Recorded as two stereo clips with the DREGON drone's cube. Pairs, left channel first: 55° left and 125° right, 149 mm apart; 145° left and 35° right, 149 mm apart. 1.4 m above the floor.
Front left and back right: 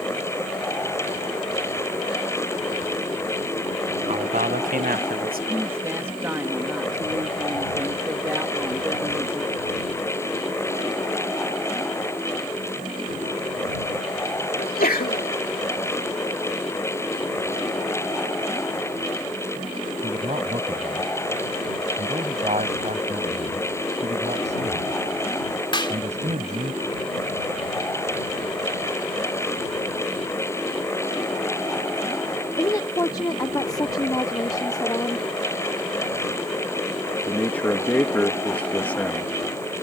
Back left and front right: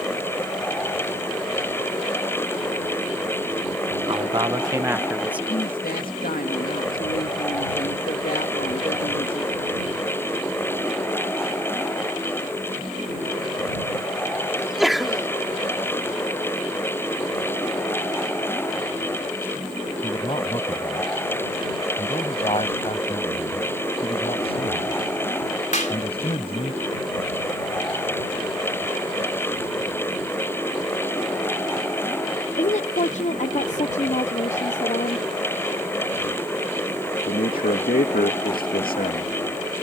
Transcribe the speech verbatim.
Alabama came afterwards. He would not look at her, and though his eyes passed over her, he did not see her. Understood you? Isn't it fortunate I've got such an imagination, said I? The need for a vapor is just the same.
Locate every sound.
4.1 s a man speaking: 85° right; by 5.4 s 115° right
5.5 s a woman speaking: 160° left
14.6 s a sneeze: 55° left
20.0 s a man speaking: 165° right
25.7 s a clap: 110° left
32.6 s a woman speaking: 120° left
37.3 s a man speaking: 135° left